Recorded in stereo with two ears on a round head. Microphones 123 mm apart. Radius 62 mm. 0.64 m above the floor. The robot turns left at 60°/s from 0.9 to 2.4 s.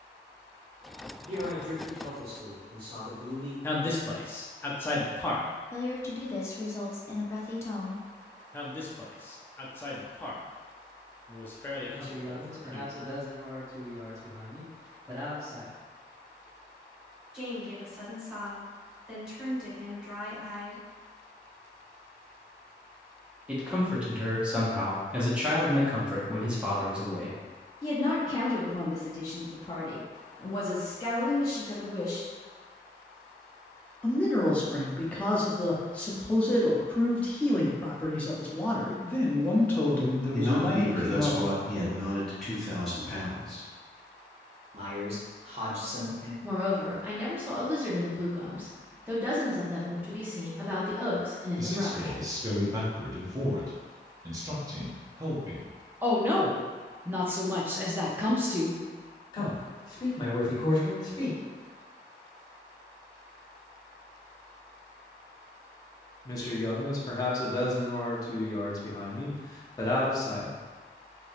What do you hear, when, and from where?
1.3 s a man speaking: 65° right, 1.4 m; by 3.5 s 135° right, 1.4 m
3.6 s a man speaking: 15° left (ahead or behind), 0.6 m
5.7 s a woman speaking: 20° left (ahead or behind), 0.5 m
8.5 s a man speaking: 15° left (ahead or behind), 0.6 m
11.9 s a man speaking: 20° right (ahead or behind), 0.9 m
17.3 s a woman speaking: 10° right (ahead or behind), 1.9 m
23.5 s a man speaking: 10° right (ahead or behind), 0.8 m
27.8 s a woman speaking: 25° left (ahead or behind), 0.6 m
34.0 s a man speaking: 10° left (ahead or behind), 0.7 m
39.0 s a man speaking: 15° left (ahead or behind), 0.6 m
40.3 s a man speaking: 5° left (ahead or behind), 1.5 m
44.7 s a man speaking: 45° right (ahead or behind), 1.2 m
46.4 s a woman speaking: 15° right (ahead or behind), 0.8 m
51.6 s a man speaking: 25° right (ahead or behind), 0.8 m
56.0 s a woman speaking: 15° right (ahead or behind), 0.6 m
59.3 s a man speaking: 30° left (ahead or behind), 1.2 m
66.2 s a man speaking: 25° left (ahead or behind), 0.8 m